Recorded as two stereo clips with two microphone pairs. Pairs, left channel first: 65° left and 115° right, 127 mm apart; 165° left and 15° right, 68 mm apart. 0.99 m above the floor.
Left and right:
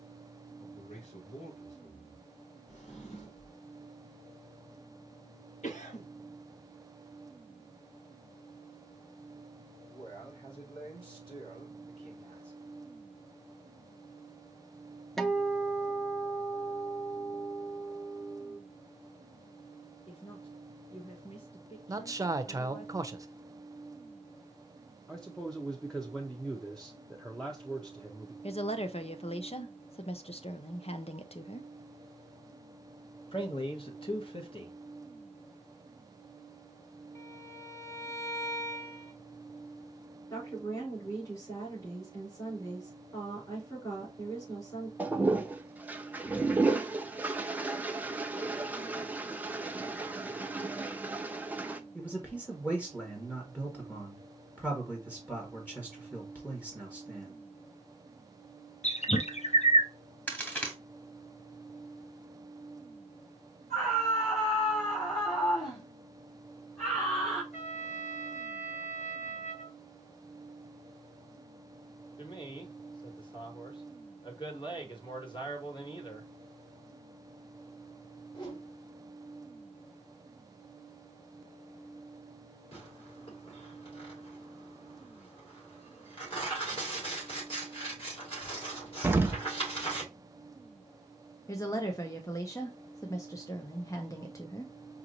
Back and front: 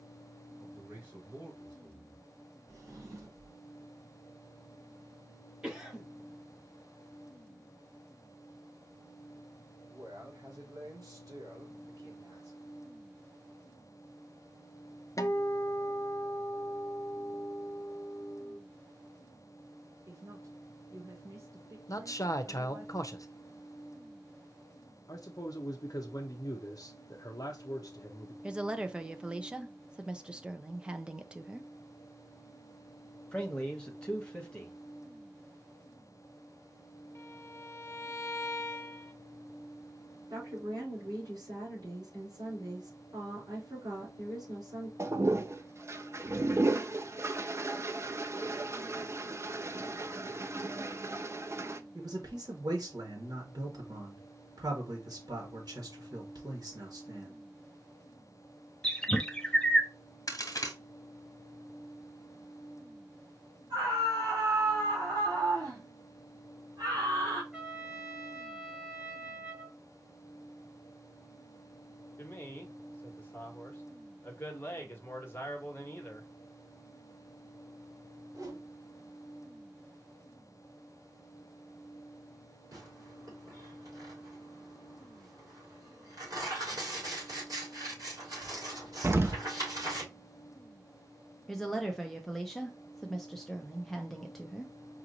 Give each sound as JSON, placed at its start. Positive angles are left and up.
{"t": 0.6, "sound": "a man speaking", "azimuth_deg": 45, "distance_m": 3.5}
{"t": 2.7, "sound": "a drawer", "azimuth_deg": 35, "distance_m": 2.5}
{"t": 5.6, "sound": "a cough", "azimuth_deg": 65, "distance_m": 1.4}
{"t": 9.9, "sound": "a man speaking", "azimuth_deg": 15, "distance_m": 3.0}
{"t": 15.2, "sound": "a guitar", "azimuth_deg": 155, "distance_m": 0.5}
{"t": 20.1, "sound": "a woman speaking", "azimuth_deg": 30, "distance_m": 1.3}
{"t": 21.9, "sound": "a man speaking", "azimuth_deg": -170, "distance_m": 0.7}
{"t": 25.1, "sound": "a man speaking", "azimuth_deg": 150, "distance_m": 0.6}
{"t": 28.4, "sound": "a woman speaking", "azimuth_deg": 60, "distance_m": 0.6}
{"t": 33.3, "sound": "a man speaking", "azimuth_deg": 95, "distance_m": 1.0}
{"t": 37.1, "sound": "a violin", "azimuth_deg": 125, "distance_m": 0.7}
{"t": 40.3, "sound": "a woman speaking", "azimuth_deg": 5, "distance_m": 3.0}
{"t": 45.0, "sound": "a toilet flushing", "azimuth_deg": -45, "distance_m": 0.6}
{"t": 52.0, "sound": "a man speaking", "azimuth_deg": -10, "distance_m": 1.5}
{"t": 58.8, "sound": "a bird", "azimuth_deg": 90, "distance_m": 0.6}
{"t": 60.3, "sound": "a crack", "azimuth_deg": 140, "distance_m": 1.4}
{"t": 63.7, "sound": "a scream", "azimuth_deg": 5, "distance_m": 2.0}
{"t": 67.5, "sound": "a trumpet", "azimuth_deg": 60, "distance_m": 2.5}
{"t": 72.2, "sound": "a man speaking", "azimuth_deg": 110, "distance_m": 1.4}
{"t": 78.3, "sound": "a whoosh", "azimuth_deg": 10, "distance_m": 1.4}
{"t": 82.7, "sound": "tearing paper", "azimuth_deg": 20, "distance_m": 3.5}
{"t": 89.0, "sound": "an explosion", "azimuth_deg": -50, "distance_m": 0.6}
{"t": 91.5, "sound": "a woman speaking", "azimuth_deg": 80, "distance_m": 0.7}